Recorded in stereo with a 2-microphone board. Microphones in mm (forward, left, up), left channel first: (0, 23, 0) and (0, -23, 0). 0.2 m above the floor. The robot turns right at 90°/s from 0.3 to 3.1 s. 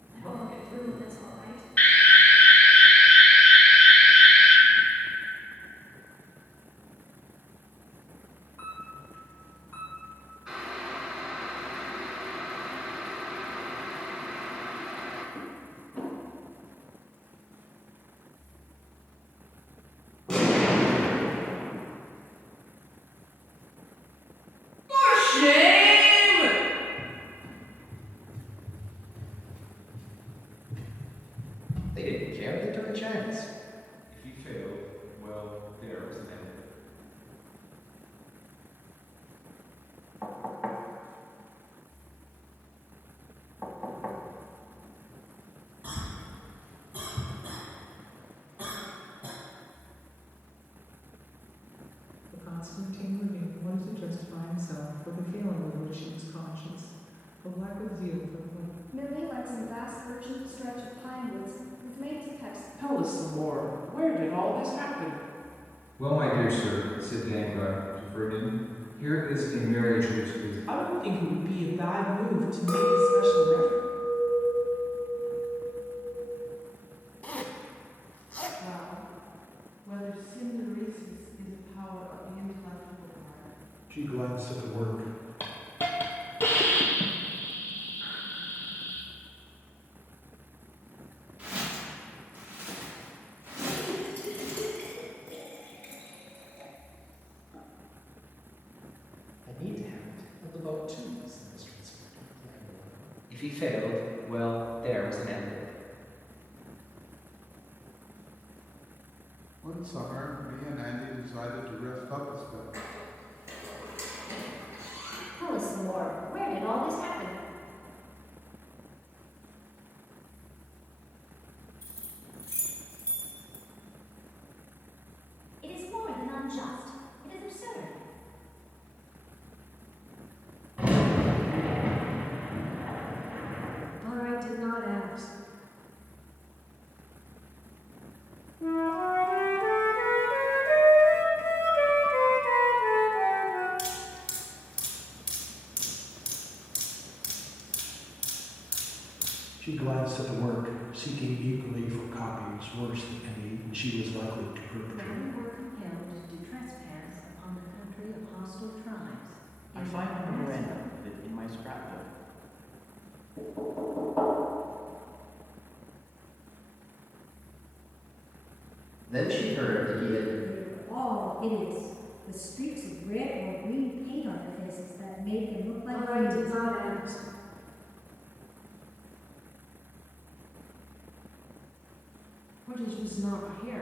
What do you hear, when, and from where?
0.1 s a woman speaking: 175° right, 1.9 m; by 1.7 s 50° right, 1.9 m
1.8 s an alarm: 50° left, 1.1 m; by 4.6 s 170° left, 1.1 m
8.6 s a camera shutter: 50° left (ahead or behind), 1.4 m
10.5 s boiling: 15° right (ahead or behind), 1.0 m
15.3 s dishes clattering: 20° left (ahead or behind), 1.5 m
20.3 s an explosion: 15° left (ahead or behind), 1.9 m
24.9 s a shout: 15° right (ahead or behind), 2.5 m
27.0 s a cupboard door: 20° right (ahead or behind), 1.6 m
31.9 s a man speaking: 20° left (ahead or behind), 1.0 m
34.1 s a man speaking: 30° left (ahead or behind), 1.3 m
40.2 s knocking: 20° right (ahead or behind), 0.7 m
45.8 s a cough: 40° right (ahead or behind), 1.7 m
52.3 s a woman speaking: 55° left (ahead or behind), 1.7 m
58.9 s a woman speaking: 25° right (ahead or behind), 1.1 m
62.8 s a woman speaking: 20° right (ahead or behind), 1.2 m
66.0 s a man speaking: 55° left (ahead or behind), 2.5 m
70.7 s a woman speaking: 15° right (ahead or behind), 1.5 m
72.7 s a clink: 20° left (ahead or behind), 1.6 m
77.2 s a zipper: 35° left (ahead or behind), 0.6 m
78.6 s a woman speaking: 30° left (ahead or behind), 1.3 m
83.9 s a man speaking: 55° right (ahead or behind), 1.7 m
85.4 s a hiss: 55° left (ahead or behind), 0.9 m
91.4 s footsteps: 30° right (ahead or behind), 2 m; by 94.7 s 50° right (ahead or behind), 4 m
93.7 s a splash: 40° left (ahead or behind), 2.0 m
99.5 s a man speaking: 5° left (ahead or behind), 1.7 m
103.3 s a man speaking: 20° left (ahead or behind), 1.4 m
109.6 s a man speaking: 25° right (ahead or behind), 1.1 m
112.7 s a squeak: 70° right (ahead or behind), 2 m
115.4 s a woman speaking: 30° left (ahead or behind), 1.9 m
121.8 s keys jangling: 65° left (ahead or behind), 1.6 m
125.6 s a woman speaking: 25° left (ahead or behind), 1.0 m
130.8 s a crack: 30° right (ahead or behind), 0.9 m
134.0 s a woman speaking: 10° left (ahead or behind), 1.8 m
138.6 s a flute: 80° left, 0.8 m
143.8 s dripping: 25° left (ahead or behind), 1.5 m
149.6 s a man speaking: 20° right (ahead or behind), 1.2 m
154.9 s a woman speaking: 15° right (ahead or behind), 1.0 m
159.8 s a woman speaking: 10° right (ahead or behind), 1.0 m
163.4 s knocking: 10° left (ahead or behind), 2.0 m
169.1 s a man speaking: 10° right (ahead or behind), 1.2 m
170.4 s a woman speaking: 55° left (ahead or behind), 1.9 m
175.9 s a woman speaking: 50° right (ahead or behind), 1.7 m
182.7 s a woman speaking: 40° left (ahead or behind), 1.3 m